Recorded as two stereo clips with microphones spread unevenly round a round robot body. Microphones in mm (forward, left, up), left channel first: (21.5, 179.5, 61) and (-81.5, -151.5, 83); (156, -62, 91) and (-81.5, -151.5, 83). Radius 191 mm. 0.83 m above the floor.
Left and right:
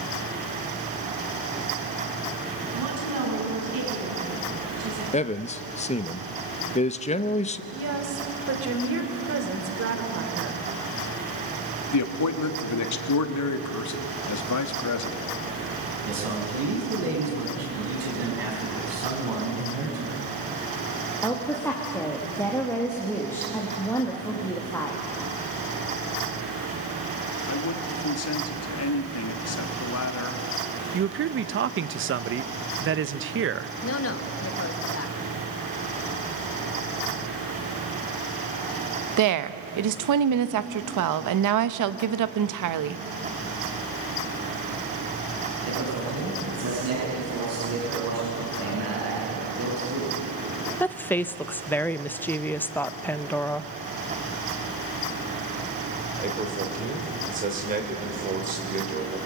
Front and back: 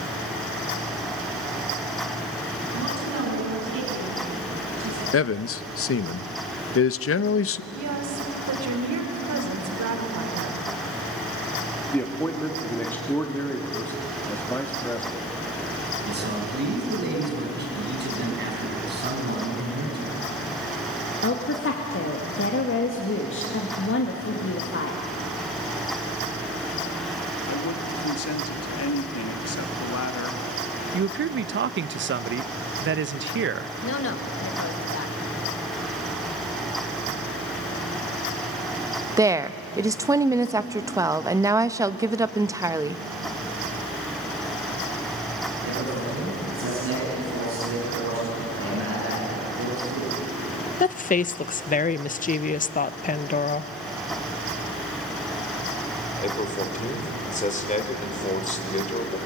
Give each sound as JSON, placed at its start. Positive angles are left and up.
{"t": 2.7, "sound": "a woman speaking", "azimuth_deg": -130, "distance_m": 9.0}
{"t": 5.1, "sound": "a man speaking", "azimuth_deg": 10, "distance_m": 0.7}
{"t": 7.7, "sound": "a woman speaking", "azimuth_deg": -160, "distance_m": 2.5}
{"t": 11.9, "sound": "a man speaking", "azimuth_deg": 105, "distance_m": 1.5}
{"t": 16.0, "sound": "a man speaking", "azimuth_deg": -115, "distance_m": 6.5}
{"t": 21.2, "sound": "a woman speaking", "azimuth_deg": -10, "distance_m": 1.8}
{"t": 27.5, "sound": "a man speaking", "azimuth_deg": 35, "distance_m": 1.8}
{"t": 30.9, "sound": "a man speaking", "azimuth_deg": -155, "distance_m": 0.6}
{"t": 33.8, "sound": "a woman speaking", "azimuth_deg": 35, "distance_m": 1.4}
{"t": 39.2, "sound": "a woman speaking", "azimuth_deg": -85, "distance_m": 0.9}
{"t": 45.6, "sound": "a man speaking", "azimuth_deg": -130, "distance_m": 9.5}
{"t": 50.8, "sound": "a woman speaking", "azimuth_deg": 0, "distance_m": 0.6}
{"t": 56.2, "sound": "a man speaking", "azimuth_deg": -40, "distance_m": 3.0}